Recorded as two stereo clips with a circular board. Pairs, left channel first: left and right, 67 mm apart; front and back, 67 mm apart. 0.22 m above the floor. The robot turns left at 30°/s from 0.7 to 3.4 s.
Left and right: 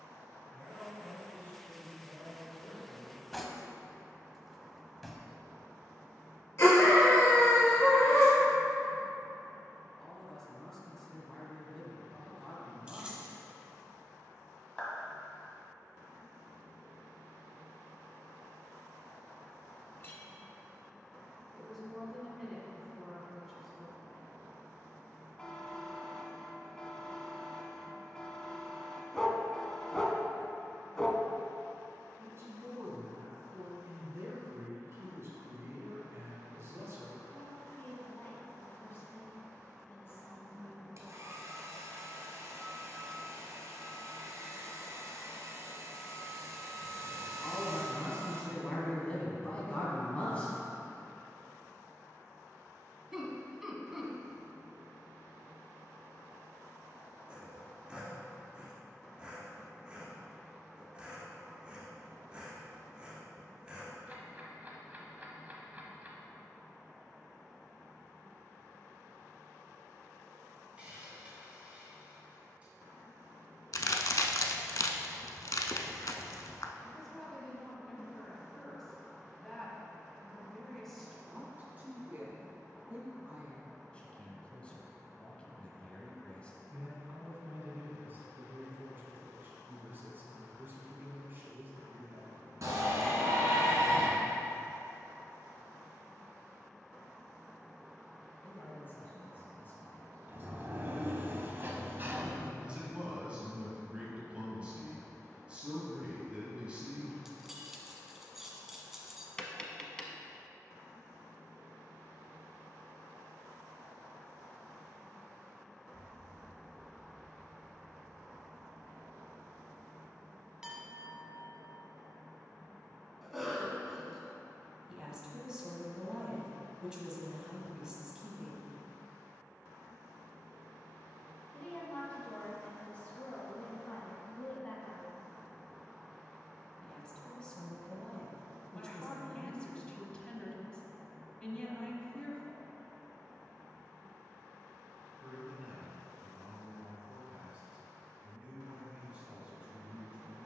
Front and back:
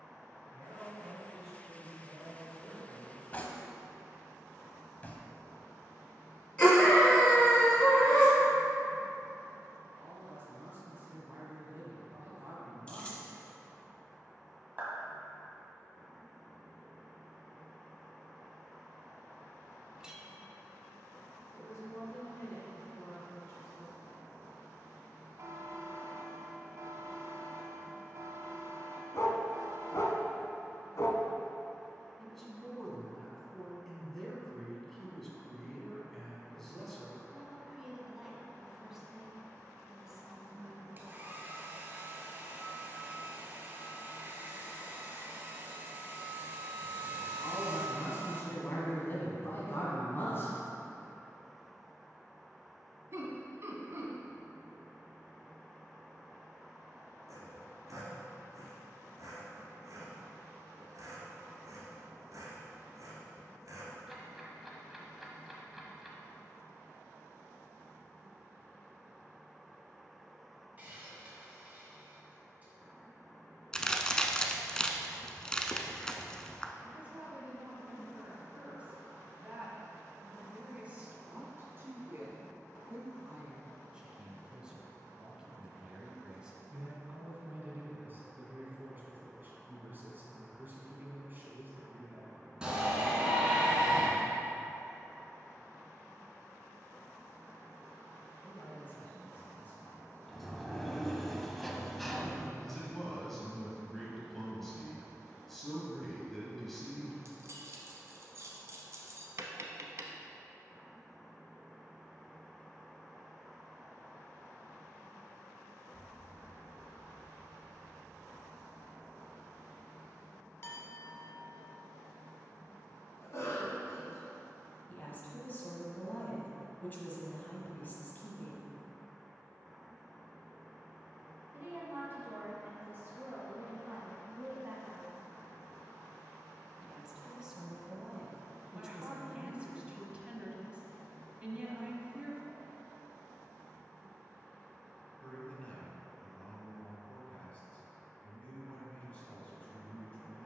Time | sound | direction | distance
0.5 | a man speaking | 170° left | 2.5 m
3.3 | cutlery clinking | 5° left | 0.6 m
6.6 | a scream | 60° left | 1.8 m
10.0 | a man speaking | 170° left | 1.6 m
12.9 | keys jangling | 40° right | 1.0 m
14.8 | a clap | 155° left | 1.6 m
20.0 | a clink | 110° left | 0.8 m
21.5 | a woman speaking | straight ahead | 1.7 m
25.4 | a buzzer | 165° left | 0.9 m
29.1 | a dog barking | 15° left | 0.8 m
32.2 | a man speaking | 85° right | 1.8 m
37.3 | a woman speaking | 105° left | 1.6 m
41.0 | a hair dryer | 125° right | 1.0 m
47.4 | a man speaking | 30° left | 1.7 m
53.1 | laughter | 170° right | 1.4 m
57.3 | sawing | 160° right | 1.8 m
64.1 | ticking | 100° right | 0.9 m
70.8 | a hiss | 140° right | 1.9 m
73.7 | a crack | 75° left | 0.5 m
76.8 | a woman speaking | 170° left | 1.6 m
81.2 | a woman speaking | 140° right | 2 m
83.9 | a man speaking | 130° left | 1.1 m
86.7 | a man speaking | 135° right | 1.7 m
92.6 | a shout | 110° right | 2.0 m
98.4 | a man speaking | 45° left | 2 m
100.3 | a sliding door | 90° right | 0.6 m
102.6 | a man speaking | 80° right | 1.3 m
107.2 | keys jangling | 175° right | 1.1 m
109.4 | tapping | 165° left | 0.6 m
115.9 | an explosion | 110° right | 0.8 m
120.6 | a clink | 15° right | 1.2 m
123.2 | a cough | straight ahead | 1.6 m
124.9 | a woman speaking | 20° right | 1.4 m
131.5 | a woman speaking | 150° left | 1.4 m
136.8 | a woman speaking | 125° left | 0.9 m
138.7 | a woman speaking | 140° left | 1.0 m
145.2 | a man speaking | 45° right | 1.5 m